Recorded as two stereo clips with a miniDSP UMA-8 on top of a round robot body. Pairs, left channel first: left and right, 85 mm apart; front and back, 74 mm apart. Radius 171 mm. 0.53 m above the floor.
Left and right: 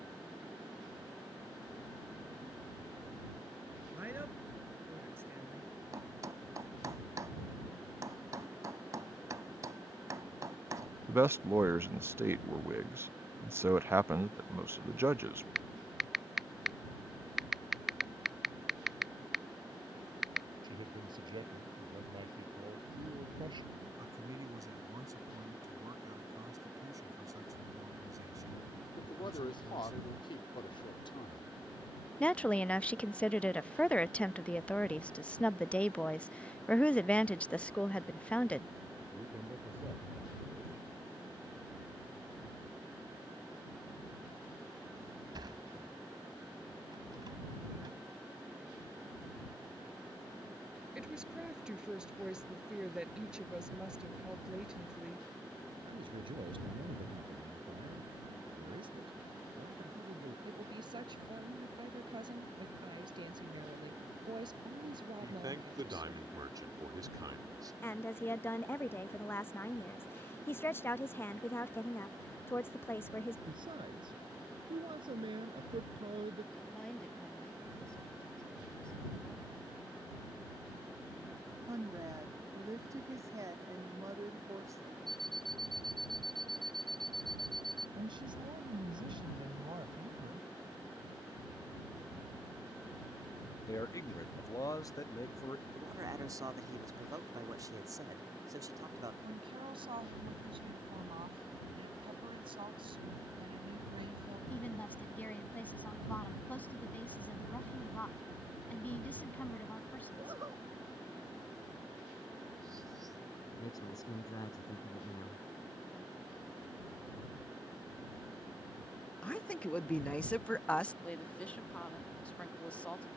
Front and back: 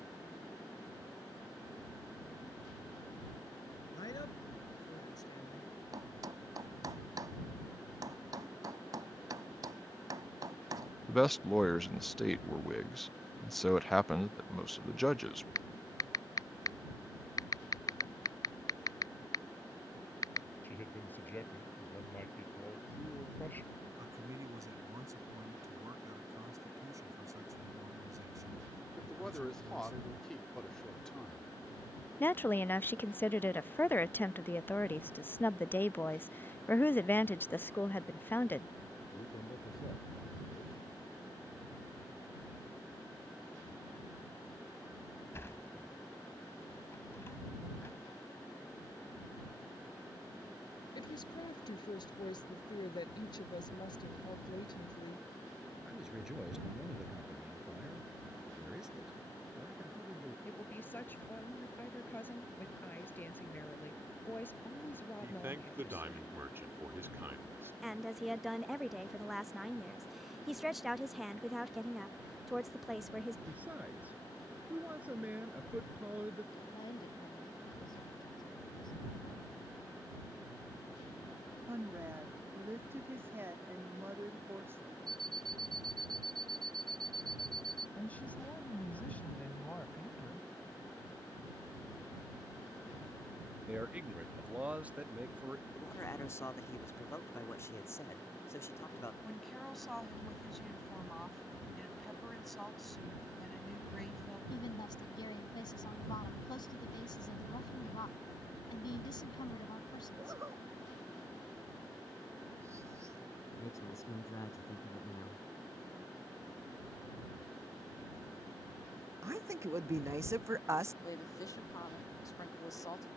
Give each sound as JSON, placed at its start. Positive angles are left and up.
{"t": 3.9, "sound": "a man speaking", "azimuth_deg": -25}
{"t": 5.9, "sound": "a thud", "azimuth_deg": -145}
{"t": 11.1, "sound": "a man speaking", "azimuth_deg": -85}
{"t": 15.6, "sound": "typing on a keyboard", "azimuth_deg": -5}
{"t": 20.6, "sound": "a man speaking", "azimuth_deg": -65}
{"t": 24.0, "sound": "a man speaking", "azimuth_deg": -140}
{"t": 29.0, "sound": "a man speaking", "azimuth_deg": 80}
{"t": 32.2, "sound": "a woman speaking", "azimuth_deg": 30}
{"t": 39.1, "sound": "a man speaking", "azimuth_deg": -25}
{"t": 45.3, "sound": "a sliding door", "azimuth_deg": -55}
{"t": 51.0, "sound": "a woman speaking", "azimuth_deg": -10}
{"t": 55.9, "sound": "a man speaking", "azimuth_deg": -95}
{"t": 60.5, "sound": "a woman speaking", "azimuth_deg": -60}
{"t": 65.2, "sound": "a man speaking", "azimuth_deg": -125}
{"t": 67.8, "sound": "a woman speaking", "azimuth_deg": 95}
{"t": 73.5, "sound": "a woman speaking", "azimuth_deg": -110}
{"t": 76.5, "sound": "a woman speaking", "azimuth_deg": 10}
{"t": 81.7, "sound": "a woman speaking", "azimuth_deg": -130}
{"t": 85.1, "sound": "an alarm clock", "azimuth_deg": 175}
{"t": 88.0, "sound": "a woman speaking", "azimuth_deg": -70}
{"t": 93.7, "sound": "a man speaking", "azimuth_deg": 115}
{"t": 95.8, "sound": "a man speaking", "azimuth_deg": -50}
{"t": 99.2, "sound": "a woman speaking", "azimuth_deg": -85}
{"t": 104.5, "sound": "a woman speaking", "azimuth_deg": 20}
{"t": 110.2, "sound": "a zipper", "azimuth_deg": -130}
{"t": 113.5, "sound": "a man speaking", "azimuth_deg": 45}
{"t": 119.2, "sound": "a woman speaking", "azimuth_deg": 160}
{"t": 121.0, "sound": "a woman speaking", "azimuth_deg": 20}